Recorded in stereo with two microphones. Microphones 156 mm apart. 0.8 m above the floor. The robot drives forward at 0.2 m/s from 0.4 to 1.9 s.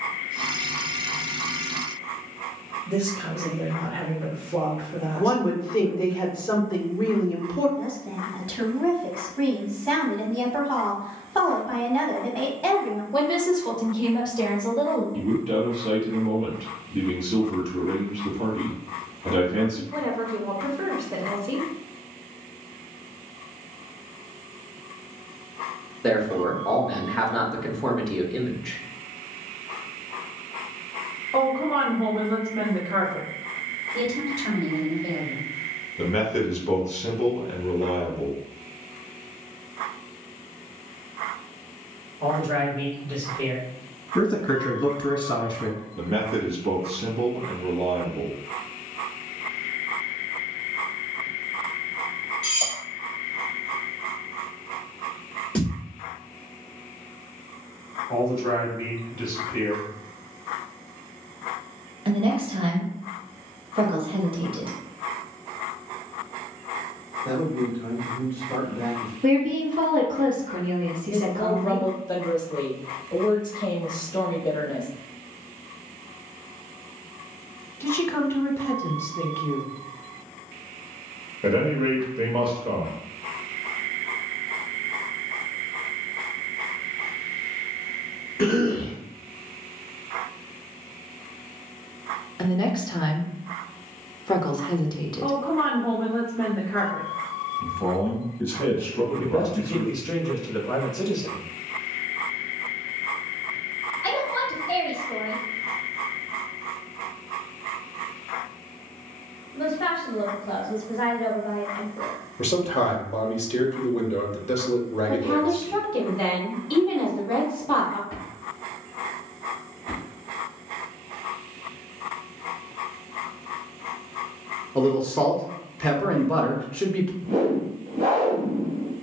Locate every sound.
2.9 s a woman speaking: 20° right (ahead or behind), 1.3 m
5.2 s a woman speaking: 25° left (ahead or behind), 0.7 m
7.8 s a woman speaking: 10° left (ahead or behind), 0.6 m
13.1 s a woman speaking: 30° left (ahead or behind), 0.8 m
15.1 s a man speaking: 40° right (ahead or behind), 1.7 m
19.9 s a woman speaking: 20° right (ahead or behind), 0.7 m
26.0 s a man speaking: 5° left (ahead or behind), 0.7 m
31.3 s a woman speaking: 15° right (ahead or behind), 1.4 m
33.9 s a woman speaking: 20° right (ahead or behind), 1.7 m
36.0 s a man speaking: 50° left (ahead or behind), 0.7 m
42.2 s a man speaking: 10° left (ahead or behind), 1.8 m
44.1 s a man speaking: 30° left (ahead or behind), 0.7 m
46.0 s a man speaking: 40° right (ahead or behind), 1.1 m
52.4 s cutlery clinking: 40° left (ahead or behind), 1.8 m
55.5 s a thud: 5° left (ahead or behind), 1.6 m
58.1 s a man speaking: 25° left (ahead or behind), 1.8 m
62.0 s a woman speaking: 35° right (ahead or behind), 0.8 m
67.2 s a man speaking: 10° left (ahead or behind), 1.4 m
69.2 s a woman speaking: 60° right (ahead or behind), 1.1 m
71.1 s a woman speaking: 30° left (ahead or behind), 0.7 m
77.8 s a woman speaking: 15° left (ahead or behind), 0.5 m
81.4 s a man speaking: 35° right (ahead or behind), 0.8 m
88.4 s a cough: 55° left (ahead or behind), 0.7 m
92.4 s a woman speaking: 30° left (ahead or behind), 0.5 m
95.2 s a woman speaking: 15° left (ahead or behind), 0.9 m
97.6 s a man speaking: 15° left (ahead or behind), 0.8 m
99.0 s a man speaking: 25° left (ahead or behind), 0.9 m
104.0 s a woman speaking: 15° left (ahead or behind), 0.8 m
109.5 s a woman speaking: 35° left (ahead or behind), 0.9 m
112.4 s a man speaking: 45° left (ahead or behind), 0.6 m
115.1 s a woman speaking: 30° left (ahead or behind), 1.1 m
118.1 s a drawer: 25° left (ahead or behind), 1.8 m
124.8 s a man speaking: 10° left (ahead or behind), 0.6 m
127.2 s a whoosh: 50° right (ahead or behind), 1.4 m